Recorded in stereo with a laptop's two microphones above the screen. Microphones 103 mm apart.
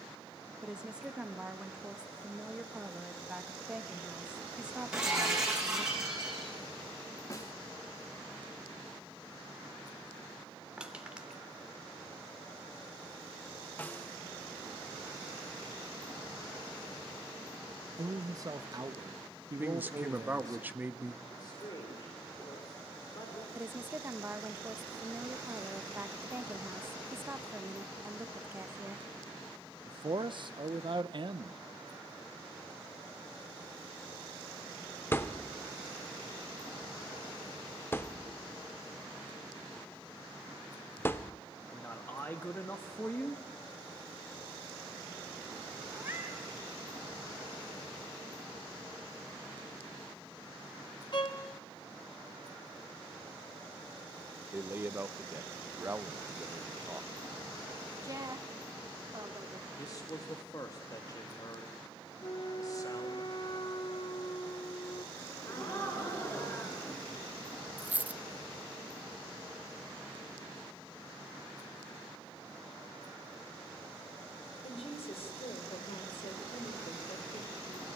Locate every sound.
0.6 s a woman speaking: 10° right (ahead or behind), 1.5 m
4.9 s breaking glass: 5° right (ahead or behind), 9.5 m
7.3 s a snare drum: 35° left (ahead or behind), 1.2 m
10.8 s crushing: 10° right (ahead or behind), 3 m
13.8 s a snare drum: 20° left (ahead or behind), 0.8 m
18.0 s a man speaking: 35° right (ahead or behind), 1.0 m
19.6 s a man speaking: 15° right (ahead or behind), 1.4 m
21.3 s a woman speaking: 45° left (ahead or behind), 4.5 m
23.5 s a woman speaking: 20° right (ahead or behind), 1.3 m
29.9 s a man speaking: 50° right (ahead or behind), 0.8 m
35.1 s a thud: 20° left (ahead or behind), 0.8 m
41.7 s a man speaking: 20° left (ahead or behind), 1.8 m
45.9 s a cat meowing: 20° right (ahead or behind), 4 m
51.1 s a violin: 50° left (ahead or behind), 2 m
54.5 s a man speaking: 20° right (ahead or behind), 0.6 m
58.0 s a woman speaking: 35° right (ahead or behind), 2.5 m
59.8 s a man speaking: 35° left (ahead or behind), 2 m
62.2 s a flute: 50° left (ahead or behind), 1.0 m
65.2 s a gasp: 30° left (ahead or behind), 5.5 m
67.8 s a dropped coin: 15° right (ahead or behind), 0.8 m
74.6 s a woman speaking: 80° left, 4 m